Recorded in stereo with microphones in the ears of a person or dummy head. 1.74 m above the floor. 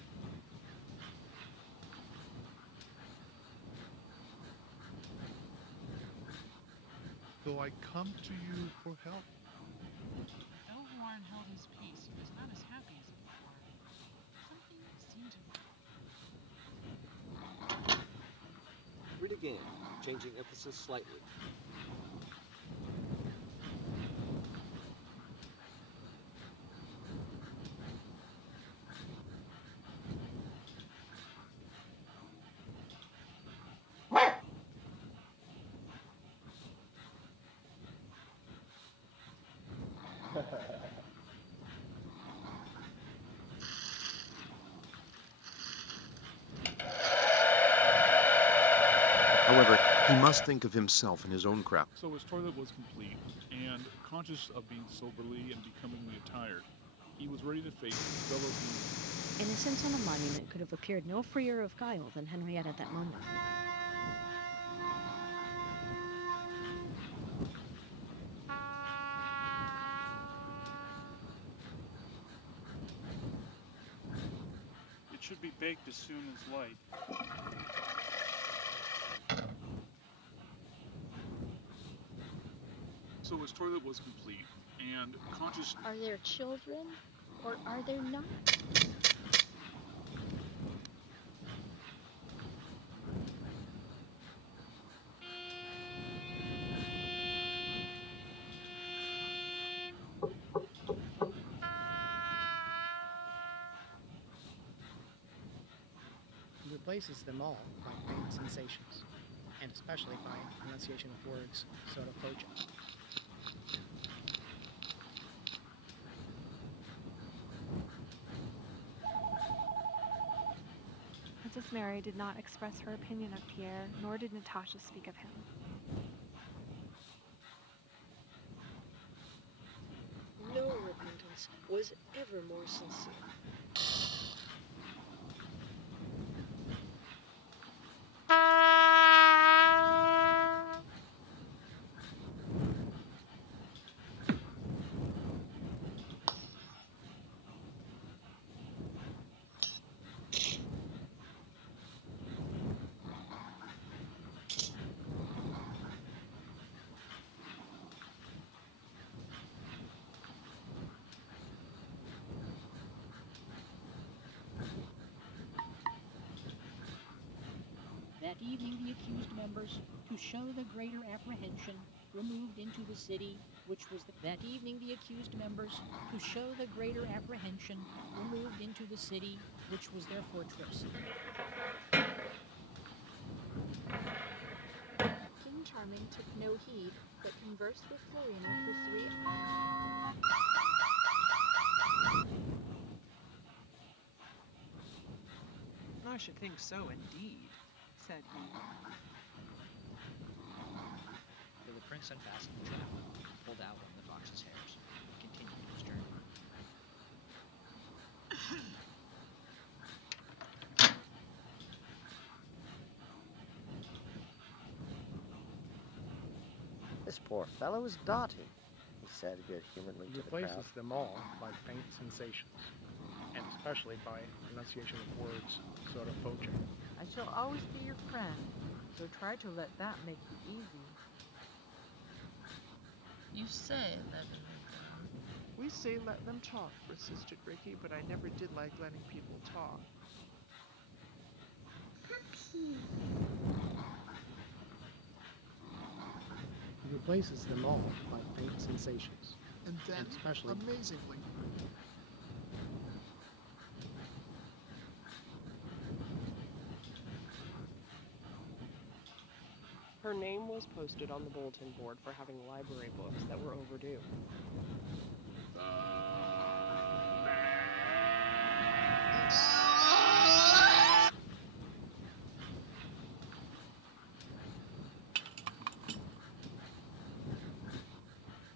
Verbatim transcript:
So I come to you for help. Elhorn held his peace. He was not as happy as before. Something seemed to be wrong. Read again, changing emphasis slightly. However, he must think of himself and his own craft. So his toilet was complete, and conscious of being soberly and becomingly attired, he was ready to face his fellow demons. Innocence on a monument could have appeared no freer of guile than Henriette at that moment. It should be baked as soon as light. So his toilet was complete, and conscious... Are there children, or are there not? He replaces them all by faint sensations, and especially by the pronunciation of words sotto voce. Princess Mary did not express her opinion of Pierre, nor did Natasha speak of him. No repentance was ever more sincere. That evening the accused members, to show the greater apprehension, removed into the city, which was the... That evening the accused members, to show the greater apprehension, removed into the city, which was their fortress. King Charming took no heed, but conversed with Florina for three hours. I should think so, indeed, said he. So the prince unfastened the trap, pulled out one of the fox's hairs, and continued his journey. This poor fellow is dotty, he said good-humoredly to the crowd. He replaces them all by faint sensations, and especially by pronunciation of words sotto voce. I shall always be your friend, so try to let that make you easy. You say let me lead them. We say let them talk, persisted Ricky, but I never did like letting people talk. He replaces them all by faint sensations. And then, and especially amazingly, her name was posted on the bulletin board for having library books that were overdue.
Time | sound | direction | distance
7.5 | a man speaking | 50° right (ahead or behind) | ?
10.5 | a woman speaking | 80° right | ?
15.5 | keys jangling | 25° right (ahead or behind) | ?
17.7 | a microwave | 25° right (ahead or behind) | ?
19.2 | a man speaking | 30° right (ahead or behind) | ?
34.1 | a dog barking | 5° right (ahead or behind) | ?
40.1 | laughter | 20° right (ahead or behind) | ?
43.6 | tearing paper | 80° right | ?
46.6 | a hair dryer | 10° left (ahead or behind) | ?
49.5 | a man speaking | 80° left | ?
52.0 | a man speaking | 30° right (ahead or behind) | ?
57.9 | a hiss | 60° left (ahead or behind) | ?
59.4 | a woman speaking | 40° right (ahead or behind) | ?
63.2 | a flute | 65° right (ahead or behind) | ?
68.5 | a trumpet | 80° right | ?
75.1 | a man speaking | 45° left (ahead or behind) | ?
76.9 | a toilet flushing | 15° left (ahead or behind) | ?
79.3 | a door slam | 65° right (ahead or behind) | ?
83.2 | a man speaking | 85° right | ?
85.8 | a woman speaking | 20° left (ahead or behind) | ?
88.5 | a gunshot | 55° right (ahead or behind) | ?
95.2 | a violin | centre (ahead or behind) | ?
100.2 | knocking | 15° left (ahead or behind) | ?
101.6 | a trumpet | 85° right | ?
106.6 | a man speaking | 55° right (ahead or behind) | ?
112.6 | crumpling | 30° right (ahead or behind) | ?
118.8 | a phone ringing | 50° right (ahead or behind) | ?
121.4 | a woman speaking | 10° right (ahead or behind) | ?
130.4 | a woman speaking | 45° right (ahead or behind) | ?
133.8 | a hiss | 25° right (ahead or behind) | ?
138.3 | a trumpet | 85° left | ?
144.3 | a thud | 60° right (ahead or behind) | ?
146.3 | breaking glass | 15° right (ahead or behind) | ?
150.3 | tearing paper | 50° right (ahead or behind) | ?
154.5 | scissors | 35° right (ahead or behind) | ?
165.6 | frying | 75° right (ahead or behind) | ?
168.2 | a man speaking | 40° right (ahead or behind) | ?
174.2 | a man speaking | 35° right (ahead or behind) | ?
180.9 | a cupboard door | 10° right (ahead or behind) | ?
185.4 | a woman speaking | 75° right (ahead or behind) | ?
188.1 | ticking | 20° right (ahead or behind) | ?
190.2 | an alarm | 70° right (ahead or behind) | ?
196.0 | a woman speaking | 50° left (ahead or behind) | ?
201.7 | a man speaking | 60° left (ahead or behind) | ?
208.3 | a cough | 75° right (ahead or behind) | ?
210.1 | a microwave | 70° left (ahead or behind) | ?
217.1 | a man speaking | 15° left (ahead or behind) | ?
220.1 | a man speaking | 10° left (ahead or behind) | ?
227.0 | a woman speaking | 15° left (ahead or behind) | ?
233.3 | a woman speaking | 70° right (ahead or behind) | ?
235.6 | a woman speaking | 60° right (ahead or behind) | ?
241.9 | a child speaking | 80° right | ?
246.8 | a man speaking | 75° right (ahead or behind) | ?
249.7 | a woman speaking | 75° right (ahead or behind) | ?
260.0 | a woman speaking | 10° left (ahead or behind) | ?
265.6 | a scream | 70° right (ahead or behind) | ?
275.1 | a rattle | 25° right (ahead or behind) | ?